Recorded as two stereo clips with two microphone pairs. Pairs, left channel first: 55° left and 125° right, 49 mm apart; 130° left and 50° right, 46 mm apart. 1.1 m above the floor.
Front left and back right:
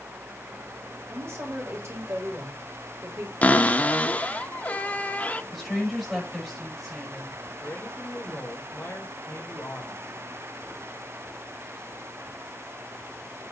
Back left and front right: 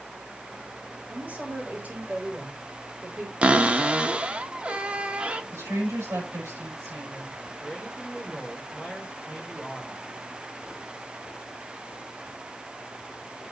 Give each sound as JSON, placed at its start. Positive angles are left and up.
{"t": 1.1, "sound": "a woman speaking", "azimuth_deg": -100, "distance_m": 4.0}
{"t": 3.4, "sound": "a cupboard door", "azimuth_deg": 5, "distance_m": 0.8}
{"t": 5.5, "sound": "a woman speaking", "azimuth_deg": -40, "distance_m": 5.5}
{"t": 7.6, "sound": "a man speaking", "azimuth_deg": 5, "distance_m": 4.0}